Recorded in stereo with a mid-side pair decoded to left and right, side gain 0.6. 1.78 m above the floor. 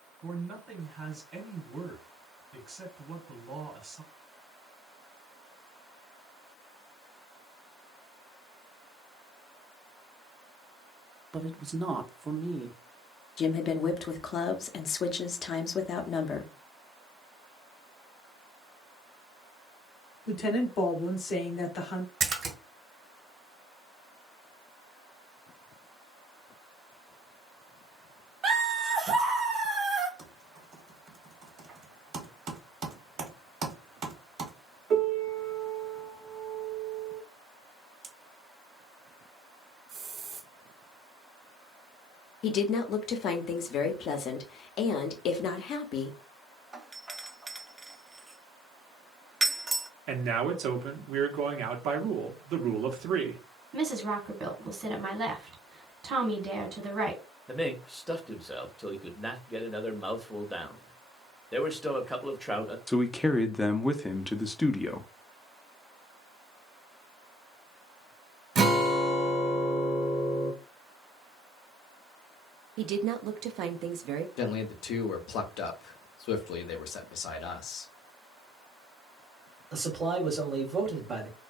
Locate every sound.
0.2 s a man speaking: 45° right, 1.3 m
11.3 s a man speaking: 30° right, 0.6 m
13.4 s a woman speaking: 45° left, 0.6 m
20.3 s a woman speaking: 55° left, 1.0 m
22.2 s a splash: 50° right, 1.2 m
28.4 s laughter: 45° right, 1.2 m
30.2 s typing on a keyboard: 55° right, 1.2 m
34.9 s a piano: 50° right, 0.8 m
38.0 s a pop: 45° right, 1.0 m
39.9 s a hiss: 55° right, 1.2 m
42.4 s a woman speaking: 60° left, 0.7 m
46.7 s a doorbell: 15° right, 0.5 m
50.1 s a man speaking: 65° right, 0.8 m
53.7 s a woman speaking: 45° right, 1.4 m
57.5 s a man speaking: straight ahead, 0.8 m
62.9 s a man speaking: 15° left, 0.5 m
68.5 s a guitar: 55° right, 1.2 m
72.8 s a woman speaking: 65° right, 0.6 m
74.4 s a man speaking: 70° left, 0.6 m
79.7 s a man speaking: 40° right, 1.1 m